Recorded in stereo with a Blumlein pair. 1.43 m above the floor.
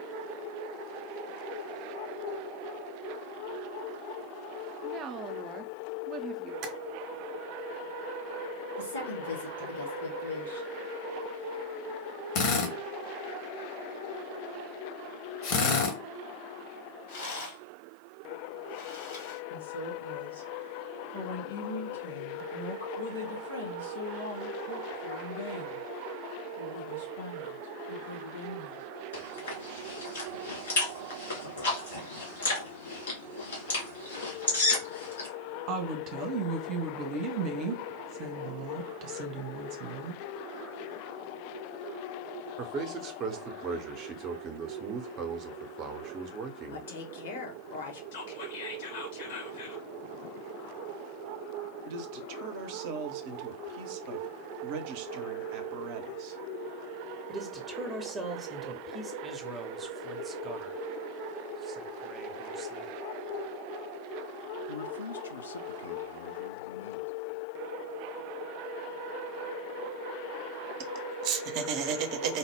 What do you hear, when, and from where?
4.8 s a woman speaking: 35° right, 0.5 m
6.6 s tapping: 35° right, 0.7 m
8.8 s a woman speaking: 70° left, 2.5 m
12.3 s a drill: 45° left, 1.0 m
17.1 s a rattle: 55° left, 1.2 m
19.5 s a woman speaking: 65° left, 1.6 m
23.0 s a woman speaking: 65° left, 1.9 m
29.1 s chewing: 65° left, 2 m
35.7 s a woman speaking: 35° right, 1.0 m
42.6 s a man speaking: 35° right, 0.7 m
46.7 s a woman speaking: 65° left, 1.2 m
48.1 s whispering: 55° left, 1.1 m
51.9 s a man speaking: 45° right, 0.7 m
57.3 s a man speaking: 15° right, 0.8 m
59.2 s a man speaking: 20° right, 0.9 m
64.7 s a man speaking: 65° left, 0.5 m
70.8 s laughter: 40° right, 0.6 m